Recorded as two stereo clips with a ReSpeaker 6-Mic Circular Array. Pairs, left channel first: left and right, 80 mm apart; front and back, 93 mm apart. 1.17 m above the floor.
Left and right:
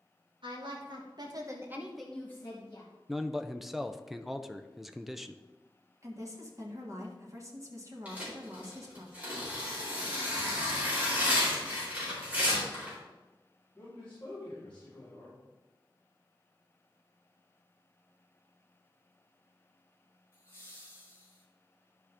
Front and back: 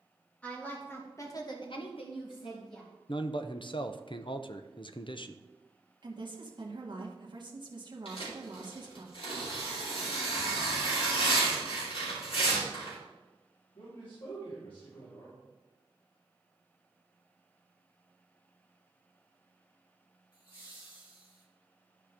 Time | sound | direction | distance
0.4 | a woman speaking | 75° right | 2.5 m
3.1 | a man speaking | 5° right | 0.6 m
6.0 | a woman speaking | 140° right | 1.6 m
8.1 | tearing paper | 15° right | 4.5 m
13.8 | a man speaking | 15° left | 4.5 m
20.3 | laughter | 30° left | 4.5 m